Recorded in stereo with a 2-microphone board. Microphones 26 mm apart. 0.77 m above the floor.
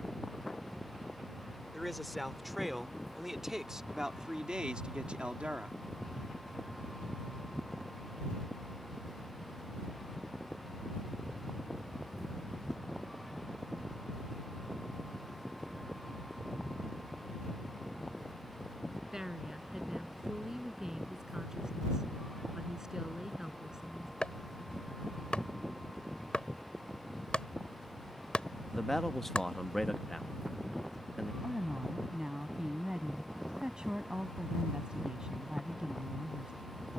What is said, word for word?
There is a south trail, only it takes about three days to get to El Dura. Faria had now fully regained his consciousness, but he still lay helplessly. The battle was fought on Braddock Pass, and the Aramon now being ready, cut short all further investigation by the General University.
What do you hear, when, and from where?
1.7 s a man speaking: 5° left (ahead or behind); by 5.8 s 65° right (ahead or behind)
19.1 s a woman speaking: 20° right (ahead or behind)
24.2 s chopping: 55° left (ahead or behind)
28.7 s a man speaking: 5° left (ahead or behind)
31.4 s a woman speaking: 35° right (ahead or behind)